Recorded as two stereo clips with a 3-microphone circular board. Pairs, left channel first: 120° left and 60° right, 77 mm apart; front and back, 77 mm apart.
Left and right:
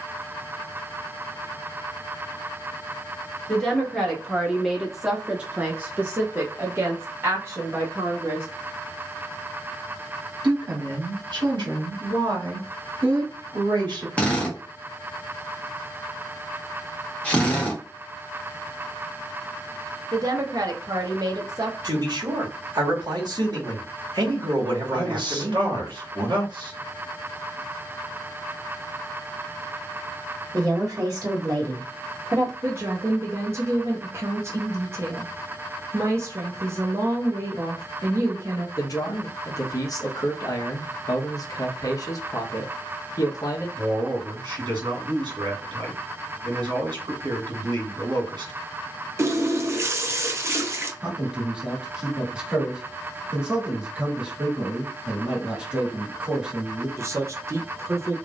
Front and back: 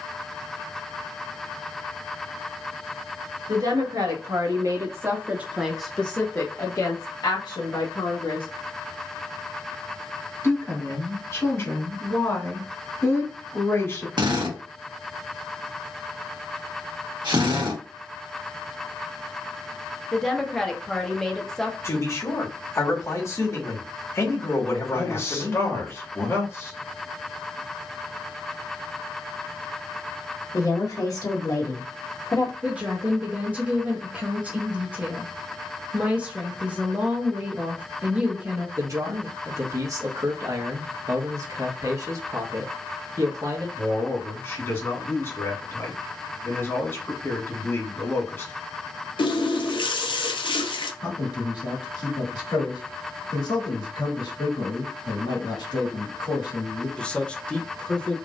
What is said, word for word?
The Democratic Party made its suffrage plank specific against action by Congress. Do come in, children. Why? Good gracious. The Democratic Party made its suffrage... To be sure, I replied soothingly. Any girl would have run after me. Stars. What else? The yellow-faced old lady. Put up. The dragon began to give an account in detail. My strength is a long way off, and you cannot... Then drawing a piece of curved iron out of his capacious pocket, he applied it... Moreover, she does not lose her appetite, and is always prepared to bleed the locust. Hutton to himself to keep up his courage, consulting his compass frequently, that he might not stray from course and with such deep, perfect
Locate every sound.
3.5 s a woman speaking: 155° right, 1.4 m; by 8.5 s straight ahead, 1.5 m
10.4 s a woman speaking: 55° right, 1.9 m
14.2 s a drill: 165° right, 1.0 m
20.1 s a woman speaking: 85° right, 0.9 m
21.8 s a man speaking: 55° right, 1.5 m
24.9 s a man speaking: 55° right, 1.6 m
30.5 s a woman speaking: 30° right, 1.5 m
32.6 s a woman speaking: 110° right, 0.8 m
38.8 s a man speaking: 145° left, 0.8 m
43.8 s a man speaking: 55° right, 2.0 m
49.2 s a running tap: 5° right, 0.6 m
51.0 s a man speaking: 15° left, 1.6 m
57.0 s a man speaking: 70° right, 0.6 m